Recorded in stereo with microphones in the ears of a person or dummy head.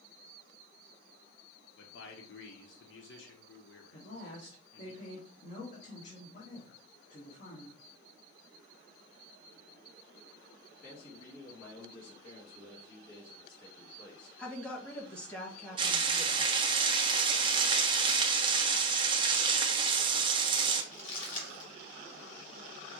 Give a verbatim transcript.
But by degrees, the musician grew weary. At last, they paid no attention whatever to the farmer. Fancy reading of my own disappearance within a few days of its taking place. Having got rid of the staff cap on his head,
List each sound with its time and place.
1.8 s a man speaking: 65° left (ahead or behind), 0.9 m
3.9 s a woman speaking: 45° left (ahead or behind), 1.5 m
10.8 s a man speaking: 20° left (ahead or behind), 3 m
14.4 s a woman speaking: 10° left (ahead or behind), 1.5 m
15.8 s frying: 25° right (ahead or behind), 0.6 m
20.9 s crumpling: 45° left (ahead or behind), 2 m